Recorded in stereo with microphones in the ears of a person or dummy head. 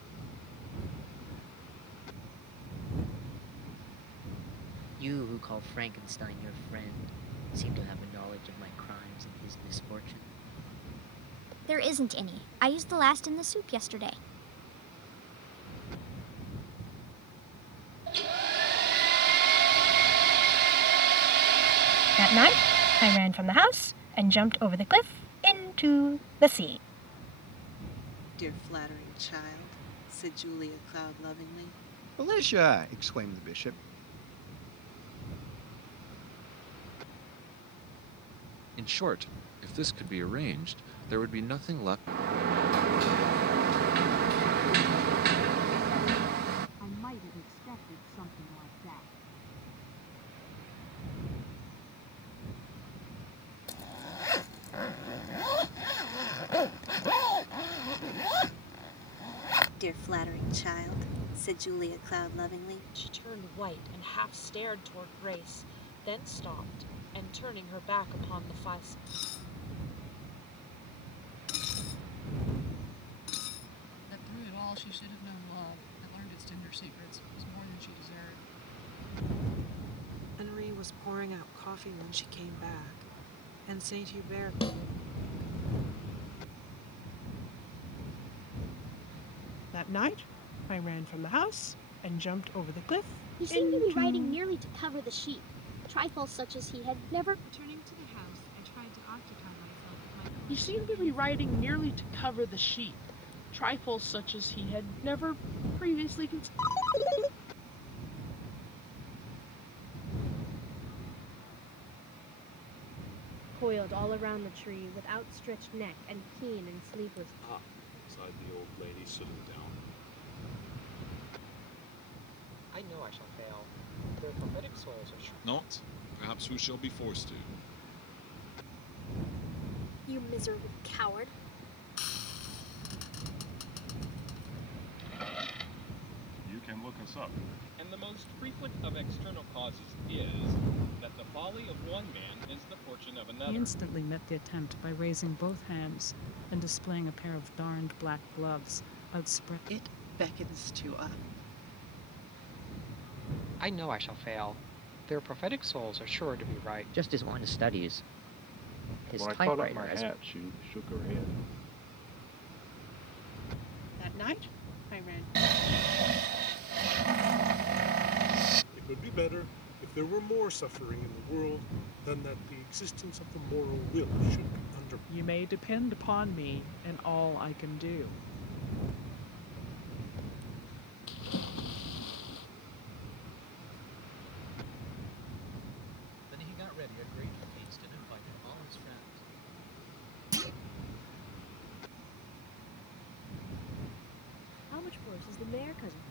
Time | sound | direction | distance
5.0 | a man speaking | 60° right (ahead or behind) | ?
11.7 | a woman speaking | 55° right (ahead or behind) | ?
18.1 | a hair dryer | 60° right (ahead or behind) | ?
22.2 | a woman speaking | 15° right (ahead or behind) | ?
28.4 | a woman speaking | 60° left (ahead or behind) | ?
32.2 | a man speaking | 90° right | ?
38.8 | a man speaking | 50° right (ahead or behind) | ?
42.1 | a sliding door | 50° right (ahead or behind) | ?
46.8 | a woman speaking | 20° left (ahead or behind) | ?
53.7 | a zipper | 15° left (ahead or behind) | ?
59.8 | a woman speaking | 60° left (ahead or behind) | ?
63.0 | a woman speaking | 35° left (ahead or behind) | ?
69.1 | dishes clattering | 80° left | ?
74.1 | a woman speaking | 55° left (ahead or behind) | ?
80.4 | a woman speaking | 90° right | ?
84.6 | a snare drum | 30° left (ahead or behind) | ?
89.7 | a woman speaking | 40° left (ahead or behind) | ?
93.4 | a woman speaking | 25° right (ahead or behind) | ?
97.5 | a woman speaking | 75° right (ahead or behind) | ?
100.5 | a woman speaking | 5° left (ahead or behind) | ?
106.6 | a ringtone | 15° left (ahead or behind) | ?
113.5 | a woman speaking | 35° right (ahead or behind) | ?
117.4 | a man speaking | 45° left (ahead or behind) | ?
122.7 | a man speaking | 25° right (ahead or behind) | ?
125.4 | a man speaking | 60° left (ahead or behind) | ?
130.1 | a woman speaking | 60° left (ahead or behind) | ?
132.0 | frying | 80° left | ?
135.0 | a drawer | 10° left (ahead or behind) | ?
136.4 | a man speaking | centre (ahead or behind) | ?
137.8 | a man speaking | 25° right (ahead or behind) | ?
143.5 | a woman speaking | 65° left (ahead or behind) | ?
149.7 | a woman speaking | 85° right | ?
153.6 | a man speaking | 10° right (ahead or behind) | ?
156.9 | a man speaking | 60° right (ahead or behind) | ?
159.2 | a man speaking | 10° right (ahead or behind) | ?
164.0 | a woman speaking | 45° left (ahead or behind) | ?
165.3 | snoring | 55° right (ahead or behind) | ?
168.8 | a man speaking | 55° left (ahead or behind) | ?
175.1 | a woman speaking | 70° left (ahead or behind) | ?
181.1 | a splash | 70° left (ahead or behind) | ?
186.3 | a man speaking | 80° right | ?
190.3 | a clunk | 10° right (ahead or behind) | ?
194.7 | a woman speaking | 50° left (ahead or behind) | ?